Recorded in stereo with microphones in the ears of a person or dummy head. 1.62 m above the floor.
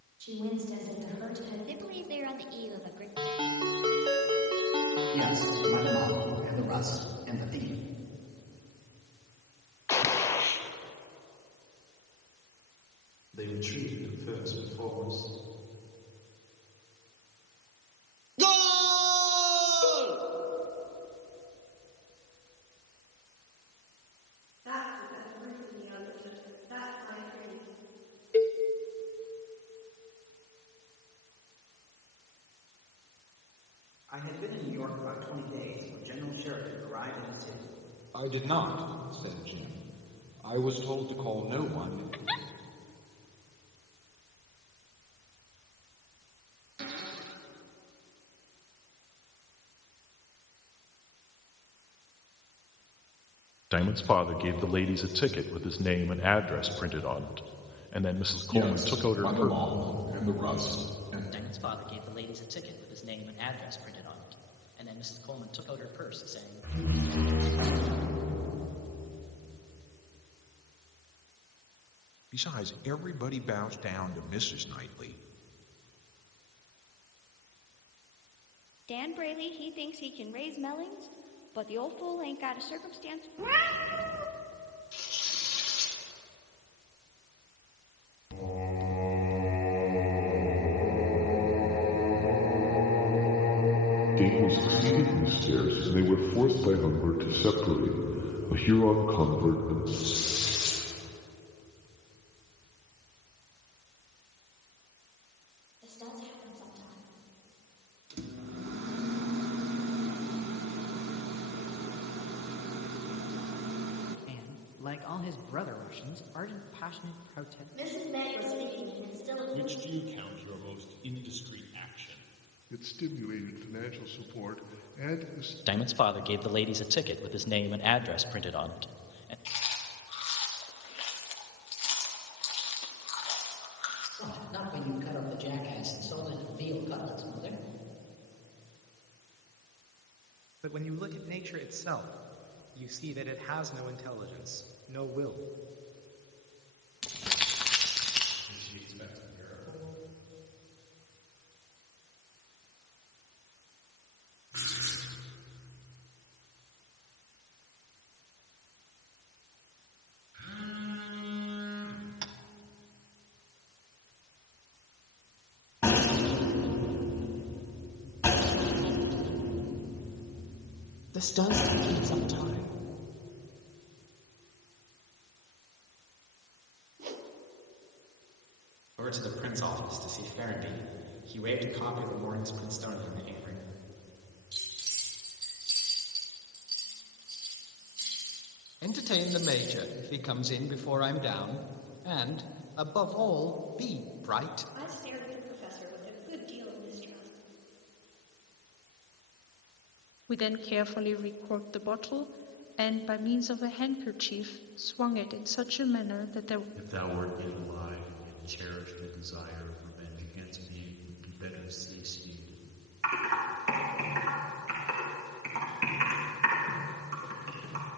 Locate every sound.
0.2 s a woman speaking: 80° right, 6 m
1.7 s a woman speaking: 50° right (ahead or behind), 1.2 m
3.2 s a ringtone: 20° right (ahead or behind), 1.4 m
5.1 s a man speaking: 40° right (ahead or behind), 3 m
9.9 s a gunshot: 15° left (ahead or behind), 0.7 m
13.3 s a man speaking: 20° left (ahead or behind), 5 m
18.4 s a shout: 35° right (ahead or behind), 0.9 m
19.8 s a cowbell: 80° left, 1.0 m
24.6 s a woman speaking: 65° right (ahead or behind), 4.5 m
28.3 s a cowbell: 5° left (ahead or behind), 1.0 m
34.1 s a man speaking: 15° right (ahead or behind), 5 m
38.1 s a man speaking: 25° right (ahead or behind), 1.4 m
42.1 s a giggle: 10° left (ahead or behind), 0.5 m
46.8 s a cupboard door: 45° right (ahead or behind), 1.5 m
53.7 s a man speaking: 10° left (ahead or behind), 0.5 m
58.5 s a man speaking: 25° right (ahead or behind), 2.5 m
61.3 s a man speaking: 60° left (ahead or behind), 1.6 m
66.6 s a door slam: 15° right (ahead or behind), 7 m
72.3 s a man speaking: 55° left (ahead or behind), 0.7 m
78.9 s a woman speaking: 40° left (ahead or behind), 0.7 m
83.4 s a cat meowing: 10° right (ahead or behind), 0.8 m
84.9 s tearing paper: 55° left (ahead or behind), 3 m
88.3 s singing: 70° left (ahead or behind), 3 m
94.2 s a man speaking: 10° left (ahead or behind), 1.1 m
99.9 s tearing paper: 30° left (ahead or behind), 4.5 m
105.8 s a woman speaking: 5° right (ahead or behind), 7 m
108.1 s a microwave: 50° right (ahead or behind), 1.0 m
114.3 s a man speaking: 35° left (ahead or behind), 0.8 m
117.7 s a woman speaking: 60° right (ahead or behind), 5 m
119.5 s a man speaking: 30° right (ahead or behind), 1.2 m
122.7 s a man speaking: 45° left (ahead or behind), 1.0 m
125.7 s a man speaking: 45° left (ahead or behind), 0.7 m
129.4 s chewing: 40° left (ahead or behind), 1.5 m
134.2 s a man speaking: 45° left (ahead or behind), 6 m
140.6 s a man speaking: 55° right (ahead or behind), 0.9 m
147.0 s crumpling: 5° left (ahead or behind), 0.9 m
148.4 s a man speaking: 45° right (ahead or behind), 5 m
154.5 s writing: 15° right (ahead or behind), 6.5 m
160.3 s a phone buzzing: 75° right (ahead or behind), 4 m
162.2 s tapping: 60° right (ahead or behind), 0.6 m
165.8 s a rattle: 10° left (ahead or behind), 2.5 m
171.1 s a woman speaking: 65° left (ahead or behind), 1.0 m
177.0 s a whoosh: 40° right (ahead or behind), 1.0 m
179.0 s a man speaking: 65° right (ahead or behind), 2.5 m
184.5 s keys jangling: 20° right (ahead or behind), 5.5 m
188.8 s a man speaking: 75° left (ahead or behind), 1.0 m
194.8 s a woman speaking: 35° right (ahead or behind), 3 m
200.3 s a woman speaking: 75° left (ahead or behind), 0.7 m
206.8 s a man speaking: 80° right, 2.5 m
213.0 s typing on a keyboard: 50° right (ahead or behind), 2.5 m